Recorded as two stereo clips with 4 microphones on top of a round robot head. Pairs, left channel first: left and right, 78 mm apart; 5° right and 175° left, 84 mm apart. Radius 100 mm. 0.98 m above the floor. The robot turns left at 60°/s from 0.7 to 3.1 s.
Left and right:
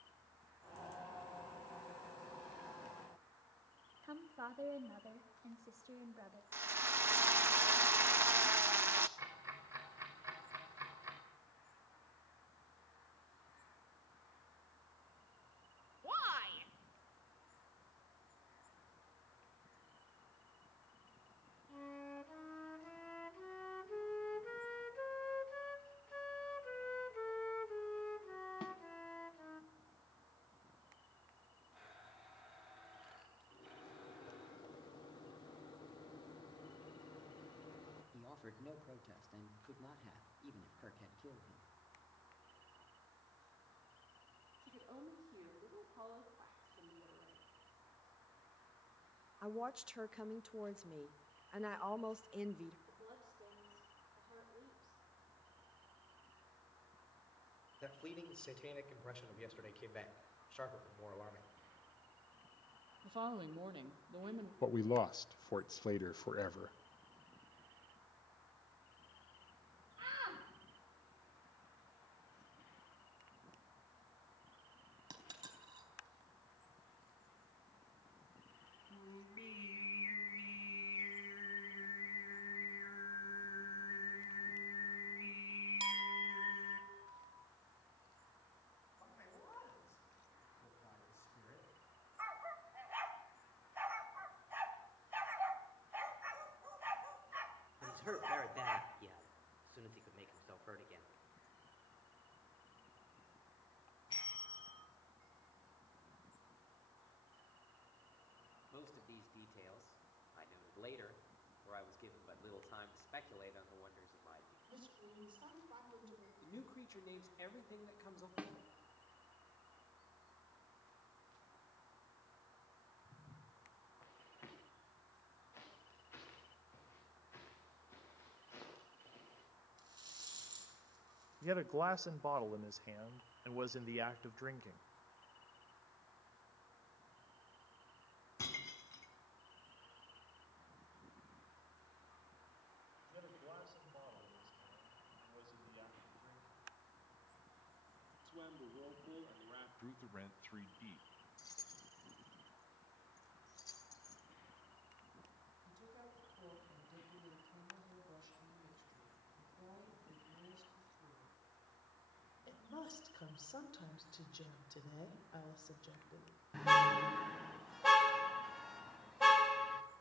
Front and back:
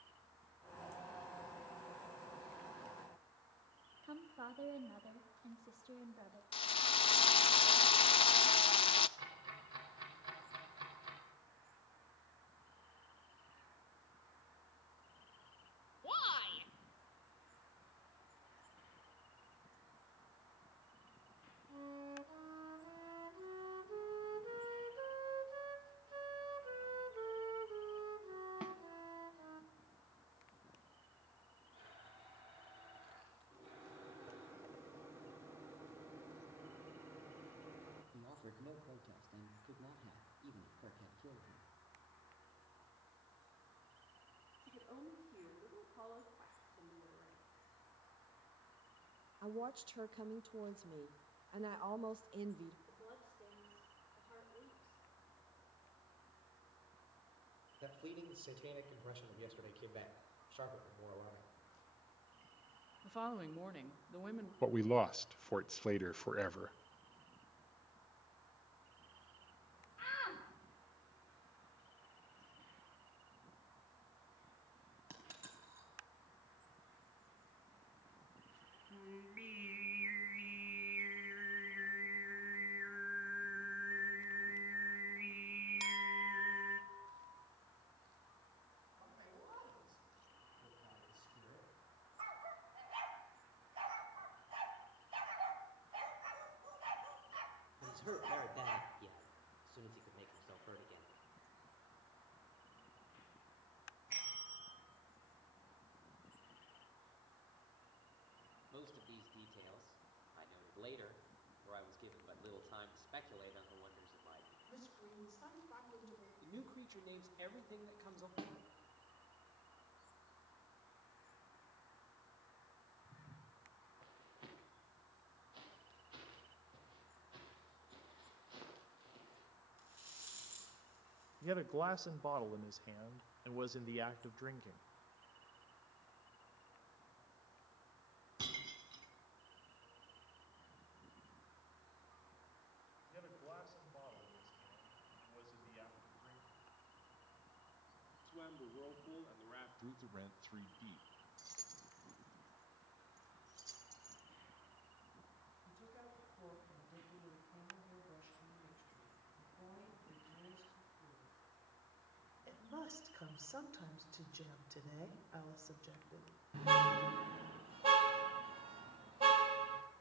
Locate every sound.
4.0 s a woman speaking: 135° right, 2.5 m
6.5 s a drill: 25° right, 0.5 m
9.2 s ticking: 140° right, 5.5 m
16.0 s a shout: 30° right, 1.4 m
21.7 s a flute: 165° left, 1.9 m
28.6 s a snare drum: 100° left, 1.9 m
31.7 s a blender: 175° right, 9.5 m
33.5 s a microwave: 115° left, 2.5 m
38.1 s a man speaking: straight behind, 2.5 m
44.6 s a woman speaking: 125° right, 3.5 m
49.4 s a woman speaking: 170° right, 1.2 m
52.9 s a woman speaking: 115° right, 3.5 m
57.8 s a man speaking: 170° left, 4 m
63.0 s a woman speaking: 95° right, 1.2 m
64.6 s a man speaking: 80° left, 0.5 m
70.0 s a shout: 80° right, 2.5 m
75.1 s a dropped coin: 120° right, 4 m
78.9 s singing: 105° left, 2.5 m
85.8 s a clink: 95° right, 3 m
89.0 s a man speaking: 145° left, 8 m
92.2 s a dog barking: 155° right, 2.5 m
97.8 s a man speaking: 160° right, 3 m
104.1 s a bell: 110° left, 10 m
108.7 s a man speaking: 140° left, 3 m
114.7 s a woman speaking: 85° right, 6.5 m
116.4 s a man speaking: 135° left, 3 m
118.4 s a snare drum: 160° right, 3 m
123.0 s footsteps: 145° left, 6.5 m; by 129.4 s 150° left, 11 m
129.8 s a rattle: 120° right, 7 m
131.4 s a man speaking: 140° right, 0.7 m
138.4 s breaking glass: 140° left, 1.8 m
143.1 s a man speaking: 90° right, 4.5 m
148.2 s a man speaking: 80° right, 2.5 m
149.8 s a man speaking: 155° left, 1.5 m
151.4 s keys jangling: 130° left, 2.0 m
155.7 s a woman speaking: 120° right, 7.5 m
162.5 s a woman speaking: 115° left, 4 m
166.5 s a car horn: 175° right, 3 m